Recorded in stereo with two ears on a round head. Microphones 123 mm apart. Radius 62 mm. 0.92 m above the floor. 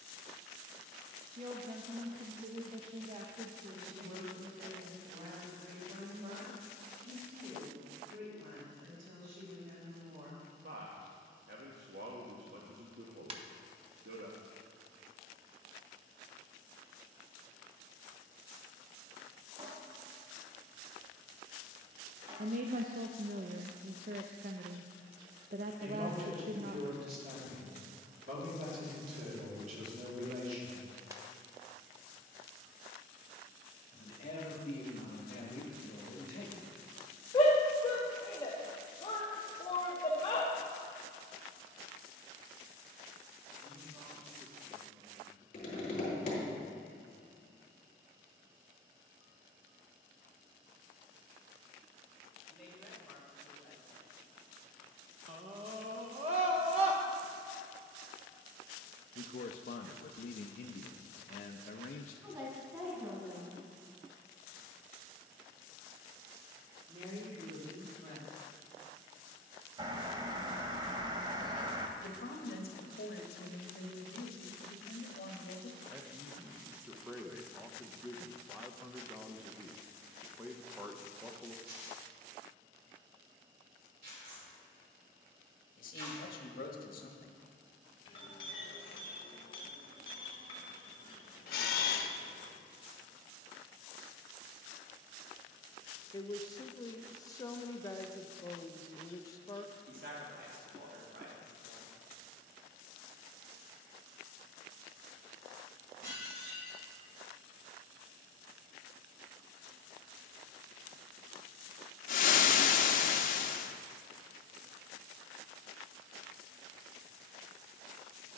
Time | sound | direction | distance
1.4 | a woman speaking | 35° right (ahead or behind) | 0.7 m
3.7 | a woman speaking | 60° right (ahead or behind) | 4 m
10.6 | a man speaking | 65° right (ahead or behind) | 1.1 m
13.3 | a ringtone | 35° right (ahead or behind) | 0.7 m
19.6 | a cupboard door | 40° right (ahead or behind) | 3 m
22.4 | a woman speaking | 55° right (ahead or behind) | 0.5 m
25.8 | a man speaking | 65° right (ahead or behind) | 3.5 m
31.1 | a ringtone | 20° right (ahead or behind) | 0.7 m
33.9 | a man speaking | 60° left (ahead or behind) | 1.9 m
37.3 | a shout | 30° left (ahead or behind) | 1.1 m
43.6 | a man speaking | 25° right (ahead or behind) | 2 m
45.5 | tapping | 55° left (ahead or behind) | 3.5 m
52.5 | a man speaking | centre (ahead or behind) | 4 m
55.3 | a scream | 40° right (ahead or behind) | 1.0 m
59.1 | a man speaking | 65° left (ahead or behind) | 0.5 m
62.2 | a woman speaking | 25° right (ahead or behind) | 1.9 m
66.9 | a woman speaking | 55° right (ahead or behind) | 3 m
69.8 | a bird | 30° right (ahead or behind) | 0.8 m
72.0 | a woman speaking | 75° left (ahead or behind) | 1.3 m
75.9 | a man speaking | 10° right (ahead or behind) | 0.7 m
81.7 | tearing paper | 65° right (ahead or behind) | 3 m
85.8 | a man speaking | 65° left (ahead or behind) | 1.4 m
88.0 | a clink | 35° left (ahead or behind) | 2.5 m
91.5 | a camera shutter | 70° left (ahead or behind) | 0.8 m
96.1 | a woman speaking | 25° left (ahead or behind) | 0.6 m
99.9 | a man speaking | 65° right (ahead or behind) | 1.9 m
106.0 | dishes clattering | 65° right (ahead or behind) | 3 m
112.1 | frying | 60° left (ahead or behind) | 0.6 m